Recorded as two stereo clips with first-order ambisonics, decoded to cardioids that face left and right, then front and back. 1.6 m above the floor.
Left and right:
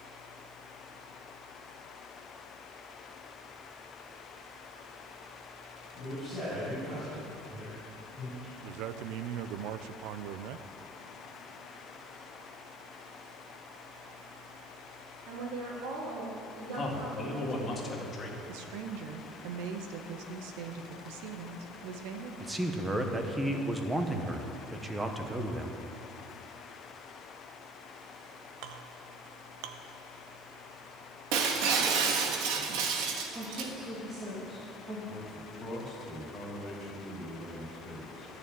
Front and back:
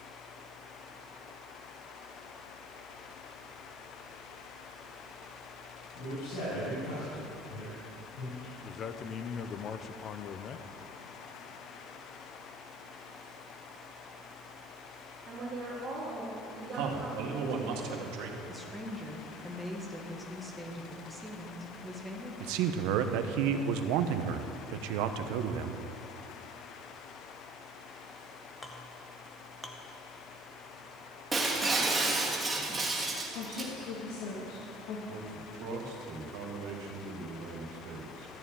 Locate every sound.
6.0 s a man speaking: 10° left, 6 m
8.6 s a man speaking: 60° right, 0.6 m
15.3 s a woman speaking: 115° right, 3 m
16.7 s a man speaking: 160° left, 2 m
18.5 s a woman speaking: 85° right, 1.5 m
22.4 s a man speaking: 170° right, 1.0 m
28.6 s a clink: 80° right, 0.9 m
31.3 s breaking glass: 100° right, 1.5 m
33.4 s a woman speaking: 20° right, 2.5 m
35.1 s a man speaking: 170° left, 2.5 m